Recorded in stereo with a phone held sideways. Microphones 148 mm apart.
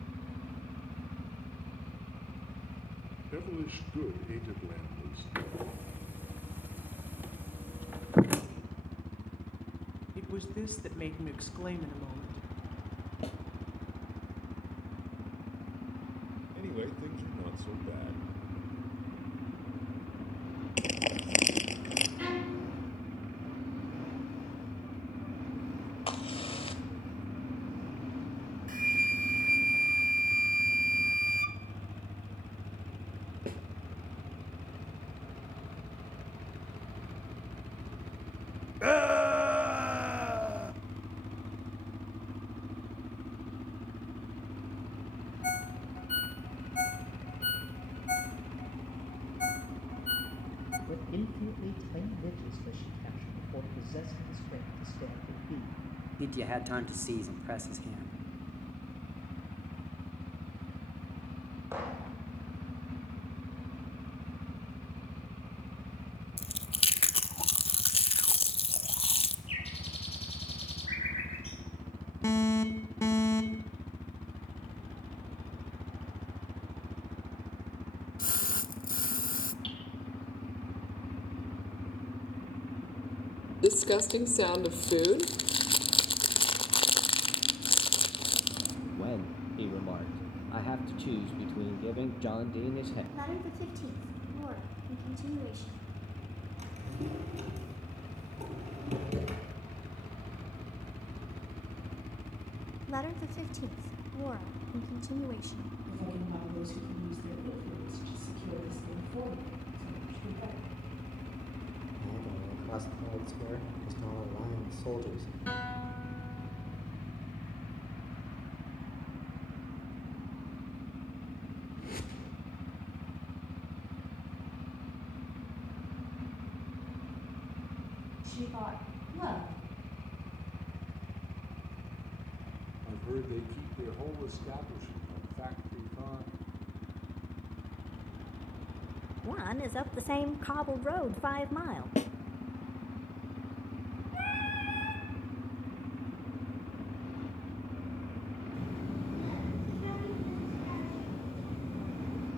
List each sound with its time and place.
3.3 s a man speaking: 10° right (ahead or behind), 2.5 m
5.3 s a door slam: 10° right (ahead or behind), 0.9 m
10.2 s a woman speaking: 10° left (ahead or behind), 1.5 m
13.2 s a snare drum: 45° left (ahead or behind), 1.3 m
16.6 s a man speaking: 60° right (ahead or behind), 1.2 m
20.8 s crushing: 55° left (ahead or behind), 0.7 m
22.2 s a violin: 10° right (ahead or behind), 8.5 m
26.1 s a crack: 40° left (ahead or behind), 1.6 m
28.7 s a flute: 65° right (ahead or behind), 1.5 m
33.5 s a snare drum: 75° right (ahead or behind), 1.5 m
38.8 s a shout: 10° right (ahead or behind), 1.4 m
45.4 s a ringtone: 60° left (ahead or behind), 0.9 m
50.9 s a man speaking: 65° left (ahead or behind), 1.3 m
56.2 s a man speaking: 15° right (ahead or behind), 1.7 m
61.7 s a gunshot: 15° right (ahead or behind), 7.5 m
66.4 s chewing: 40° left (ahead or behind), 0.8 m
69.5 s a bird: 45° left (ahead or behind), 5.5 m
72.2 s an alarm: 20° left (ahead or behind), 1.2 m
78.2 s a splash: 75° left (ahead or behind), 0.5 m
79.6 s hammering: 35° left (ahead or behind), 3.5 m
83.6 s crumpling: 35° left (ahead or behind), 0.8 m
89.0 s a man speaking: 35° left (ahead or behind), 0.8 m
93.1 s a woman speaking: 25° right (ahead or behind), 3 m
96.6 s a drawer: 50° right (ahead or behind), 4 m
102.9 s a woman speaking: 20° left (ahead or behind), 1.2 m
105.9 s a woman speaking: 75° right (ahead or behind), 9.5 m
112.0 s a man speaking: 30° left (ahead or behind), 4 m
115.5 s a guitar: 10° left (ahead or behind), 3.5 m
121.8 s a whoosh: 85° left, 2.5 m
128.2 s a woman speaking: 20° right (ahead or behind), 9 m
132.8 s a man speaking: 20° right (ahead or behind), 3 m
139.2 s a woman speaking: 15° left (ahead or behind), 0.9 m
142.0 s a snare drum: 55° left (ahead or behind), 0.5 m
144.1 s singing: 55° left (ahead or behind), 4 m
148.5 s a child speaking: 40° left (ahead or behind), 9.5 m